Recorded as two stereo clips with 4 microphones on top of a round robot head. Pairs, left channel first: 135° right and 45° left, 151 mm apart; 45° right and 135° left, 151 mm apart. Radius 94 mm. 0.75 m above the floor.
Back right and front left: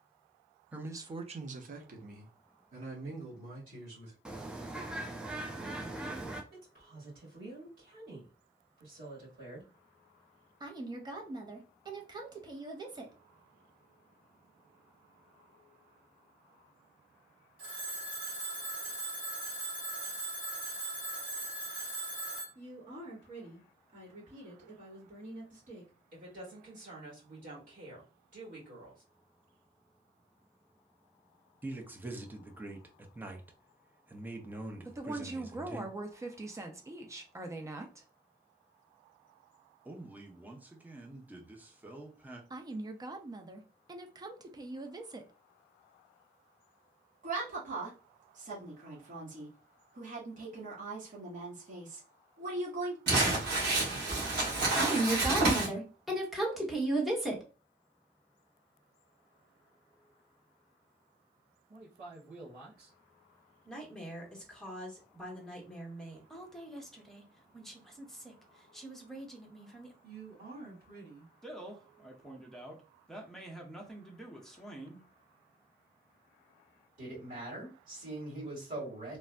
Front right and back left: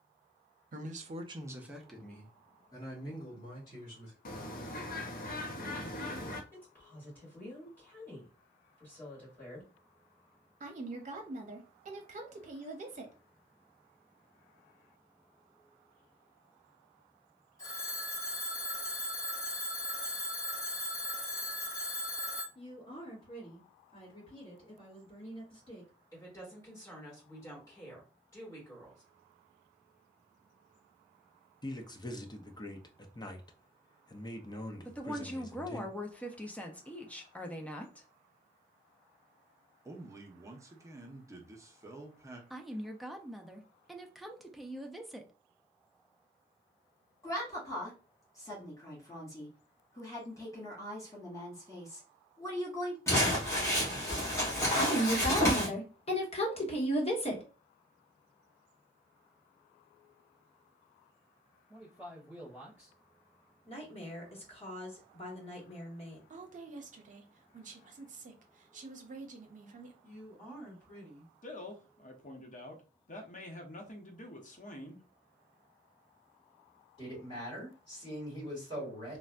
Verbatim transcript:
Her misfortunes affected me, and I mingled my tears with her. It's positively uncanny, Priscilla declared. I am your godmother, and have come to pay you a visit. You are pretty. I'd repeat it if I was burning at the stake. If it doesn't concern us, we don't care. Do we, girls? Felix visited the grate at night and made known to But the ones you grow are worth fifty cents each, are they not? Only once again did this fell pat... I am your godmother, and have come to pay you a visit. Grandpapa, suddenly cried Phronsie, who hadn't taken her eyes from the man's face. What are you going... I am your godmother, and have come to pay you a visit. twenty-five wheel locks. Nightmare is caused by the nightmare maid. All day yesterday, when she wasn't sick, she was raging at me from the... You are pretty. Still, I pointed out, that may have nothing to do with Swain. Did it matter, seeing he was so wretched?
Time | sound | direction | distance
0.7 | a man speaking | 125° left | 0.7 m
4.2 | a bird | 35° right | 0.6 m
6.5 | a woman speaking | 30° left | 2.5 m
10.6 | a woman speaking | 105° left | 0.7 m
17.6 | a phone ringing | 25° left | 2 m
22.6 | a woman speaking | 5° left | 2.5 m
26.1 | a woman speaking | 20° left | 2 m
31.6 | a man speaking | 20° right | 0.6 m
34.9 | a woman speaking | 15° left | 0.6 m
39.9 | a man speaking | 105° left | 0.7 m
42.5 | a woman speaking | 40° left | 0.6 m
47.2 | a woman speaking | 20° left | 1.4 m
53.1 | crumpling | 25° left | 1.6 m
54.8 | a woman speaking | 40° right | 1.2 m
61.7 | a man speaking | 55° left | 1.8 m
63.6 | a woman speaking | 50° right | 1.2 m
66.3 | a woman speaking | 140° left | 0.8 m
70.0 | a woman speaking | 35° left | 2.5 m
71.4 | a man speaking | 45° right | 0.9 m
77.0 | a woman speaking | 10° left | 2.5 m